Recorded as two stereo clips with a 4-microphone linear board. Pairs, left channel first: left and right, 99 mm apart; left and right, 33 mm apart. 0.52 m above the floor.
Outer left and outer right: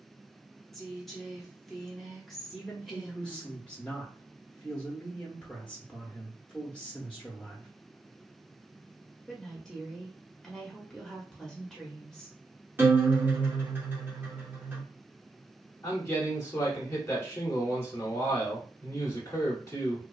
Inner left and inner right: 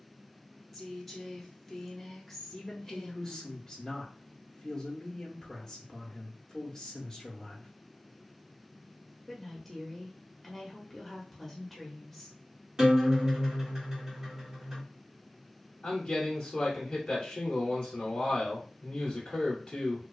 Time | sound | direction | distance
0.7 | a woman speaking | centre (ahead or behind) | 0.7 m
2.5 | a man speaking | 10° left (ahead or behind) | 0.7 m
9.3 | a woman speaking | 5° left (ahead or behind) | 0.7 m
12.8 | a guitar | 20° right (ahead or behind) | 1.4 m
15.8 | a man speaking | 25° left (ahead or behind) | 1.5 m